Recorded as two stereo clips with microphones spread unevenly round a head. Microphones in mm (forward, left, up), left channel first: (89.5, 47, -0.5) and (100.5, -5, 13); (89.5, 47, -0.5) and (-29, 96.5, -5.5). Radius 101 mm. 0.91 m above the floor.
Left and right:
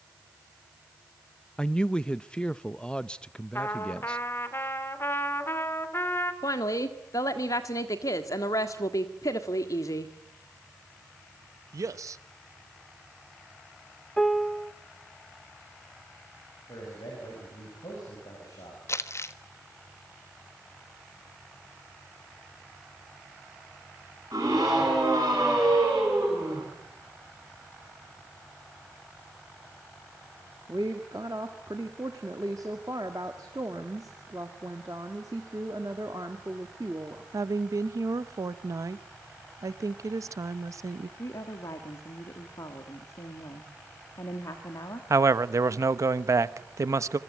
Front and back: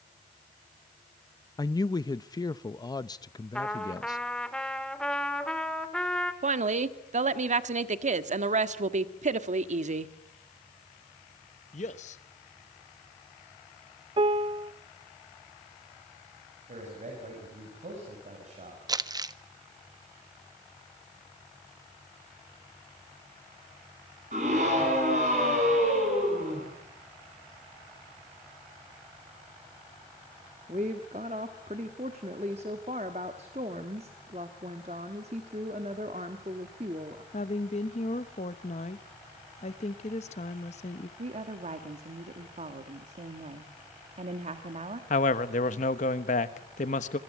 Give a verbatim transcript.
I knew we had fearful odds to combat against. Finally, they'll let me vaccinate the kids, and the rest will be pitifully easy. Yes. We've got off pretty fortunately so far about storms, Bluff went on as he threw another armful of fuel. Having been here a fortnight, I think it is time I sent you. Three other wagons immediately followed in the same way, and in half an hour... However, there was no going back. They must go...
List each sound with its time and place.
1.6 s a man speaking: 35° left, 0.6 m
3.5 s a trumpet: 60° left, 3 m
6.4 s a woman speaking: 130° left, 1.6 m
11.7 s a man speaking: 60° right, 1.1 m
14.2 s a piano: 160° left, 0.6 m
16.7 s a man speaking: 130° left, 7 m
18.9 s crumpling: 100° left, 1.4 m
24.3 s a scream: 145° right, 9.5 m
30.7 s a woman speaking: 145° right, 1.3 m
37.3 s a woman speaking: 60° right, 1.0 m
41.2 s a woman speaking: 130° left, 2 m
45.1 s a man speaking: 50° right, 1.2 m